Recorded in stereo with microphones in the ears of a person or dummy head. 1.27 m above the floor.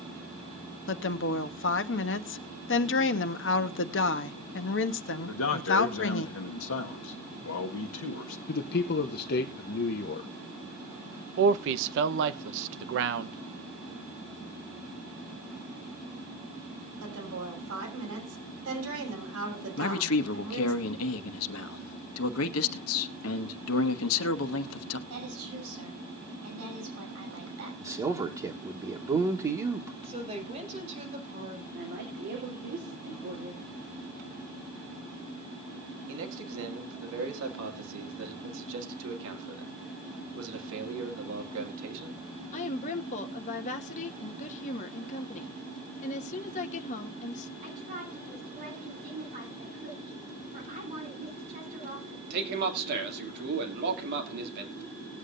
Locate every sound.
0.9 s a woman speaking: 60° left (ahead or behind), 0.9 m
5.3 s a man speaking: 75° left (ahead or behind), 1.1 m
8.5 s a man speaking: 55° left (ahead or behind), 0.8 m
11.4 s a man speaking: 65° right (ahead or behind), 0.9 m
17.0 s a woman speaking: 80° right, 6 m
19.8 s a man speaking: 75° left (ahead or behind), 1.2 m
25.1 s a woman speaking: 85° right, 10 m
27.8 s a man speaking: 20° right (ahead or behind), 1.1 m
30.0 s a woman speaking: 35° right (ahead or behind), 5 m
31.7 s a woman speaking: 60° right (ahead or behind), 3.5 m
36.1 s a man speaking: 75° right (ahead or behind), 2 m
42.5 s a woman speaking: 40° left (ahead or behind), 1.1 m
47.6 s a woman speaking: 50° right (ahead or behind), 9 m
52.3 s a man speaking: 55° right (ahead or behind), 2.5 m